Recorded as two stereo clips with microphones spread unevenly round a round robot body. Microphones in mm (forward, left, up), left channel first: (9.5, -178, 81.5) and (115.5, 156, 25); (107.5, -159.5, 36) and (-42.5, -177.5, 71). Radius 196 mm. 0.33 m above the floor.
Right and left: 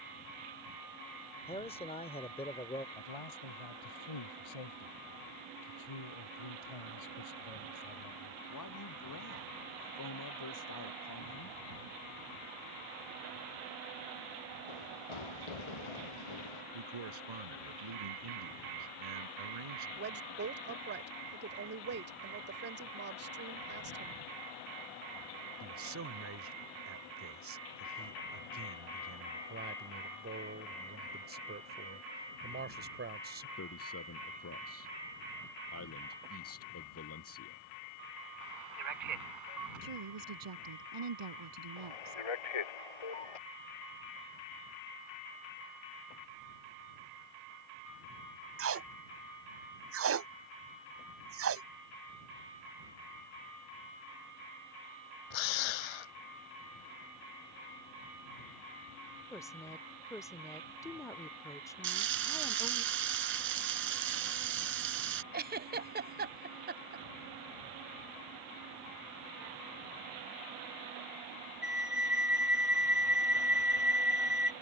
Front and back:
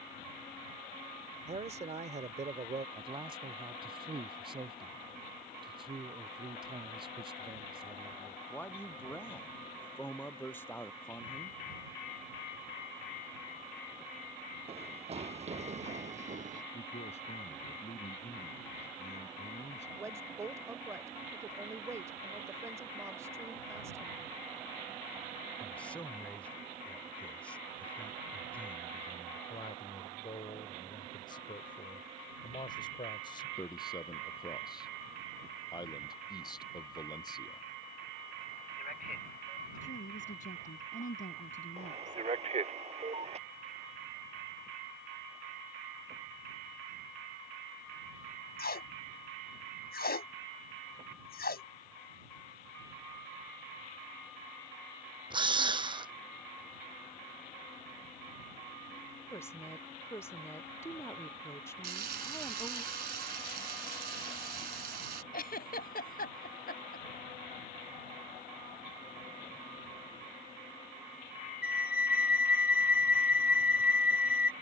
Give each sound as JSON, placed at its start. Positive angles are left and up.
{"t": 1.5, "sound": "a man speaking", "azimuth_deg": 175}
{"t": 3.0, "sound": "a man speaking", "azimuth_deg": -115}
{"t": 8.5, "sound": "a man speaking", "azimuth_deg": -70}
{"t": 14.7, "sound": "running footsteps", "azimuth_deg": -125}
{"t": 16.7, "sound": "a man speaking", "azimuth_deg": 65}
{"t": 20.0, "sound": "a woman speaking", "azimuth_deg": 105}
{"t": 25.6, "sound": "a man speaking", "azimuth_deg": 75}
{"t": 29.5, "sound": "a man speaking", "azimuth_deg": 35}
{"t": 33.6, "sound": "a man speaking", "azimuth_deg": -55}
{"t": 38.4, "sound": "a man speaking", "azimuth_deg": 45}
{"t": 39.8, "sound": "a woman speaking", "azimuth_deg": 50}
{"t": 41.8, "sound": "a man speaking", "azimuth_deg": -125}
{"t": 48.6, "sound": "tape being pulled", "azimuth_deg": 20}
{"t": 55.3, "sound": "a drill", "azimuth_deg": -115}
{"t": 59.3, "sound": "a woman speaking", "azimuth_deg": -15}
{"t": 61.8, "sound": "frying", "azimuth_deg": 130}
{"t": 65.3, "sound": "a giggle", "azimuth_deg": 10}
{"t": 71.6, "sound": "a flute", "azimuth_deg": -15}